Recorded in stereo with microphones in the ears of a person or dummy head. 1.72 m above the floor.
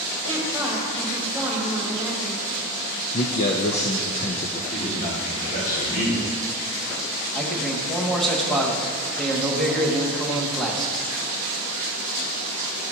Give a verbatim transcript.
Yeah, listen attentively. I could drink four more such bottles. They are no bigger than cologne flasks.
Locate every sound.
0.2 s a woman speaking: 10° left (ahead or behind), 3 m
3.1 s a man speaking: 40° left (ahead or behind), 0.5 m
4.7 s a man speaking: 40° left (ahead or behind), 1.9 m
7.3 s a man speaking: centre (ahead or behind), 1.3 m